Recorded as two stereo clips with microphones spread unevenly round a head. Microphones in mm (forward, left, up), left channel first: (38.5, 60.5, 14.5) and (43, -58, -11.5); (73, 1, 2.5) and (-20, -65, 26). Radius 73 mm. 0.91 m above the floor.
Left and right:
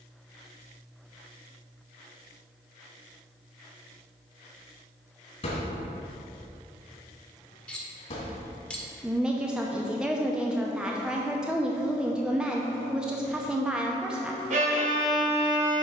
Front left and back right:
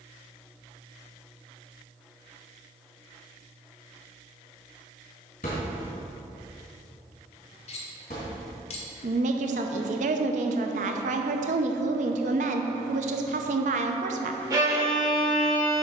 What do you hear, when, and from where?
5.4 s a thud: 75° left, 2.5 m
7.7 s cutlery clinking: 15° left, 1.5 m
9.0 s a woman speaking: 165° right, 0.7 m
14.5 s a violin: 90° right, 2.5 m